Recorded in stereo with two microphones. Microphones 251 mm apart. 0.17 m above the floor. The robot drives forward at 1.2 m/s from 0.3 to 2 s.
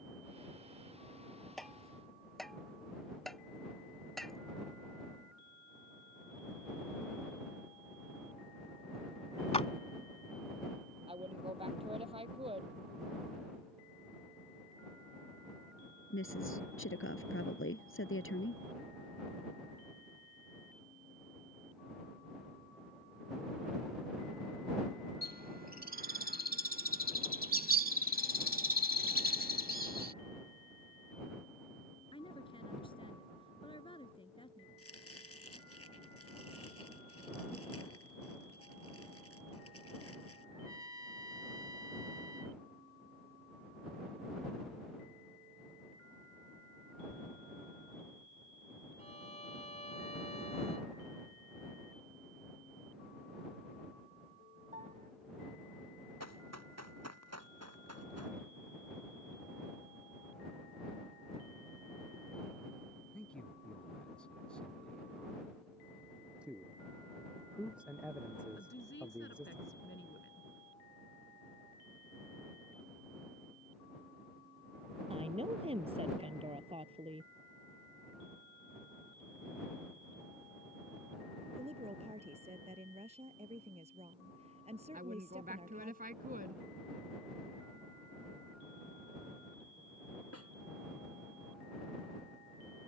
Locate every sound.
1.6 s tapping: centre (ahead or behind)
9.5 s a clap: 25° left (ahead or behind)
11.1 s a woman speaking: 20° right (ahead or behind)
16.1 s a woman speaking: 55° left (ahead or behind)
25.2 s a bird: 35° right (ahead or behind)
32.1 s a woman speaking: 20° left (ahead or behind)
34.8 s chopping: 65° left (ahead or behind)
40.5 s a trumpet: 15° right (ahead or behind)
47.1 s a thud: 60° right (ahead or behind)
49.0 s a violin: 25° left (ahead or behind)
54.7 s a piano: 30° right (ahead or behind)
56.2 s running footsteps: 85° right; by 58.3 s 70° right (ahead or behind)
63.1 s a man speaking: 5° left (ahead or behind)
66.4 s a man speaking: 5° right (ahead or behind)
68.6 s a woman speaking: 50° left (ahead or behind)
75.1 s a woman speaking: 20° right (ahead or behind)
81.6 s a woman speaking: 25° right (ahead or behind)
84.9 s a woman speaking: 35° right (ahead or behind)
90.3 s a snare drum: 65° left (ahead or behind)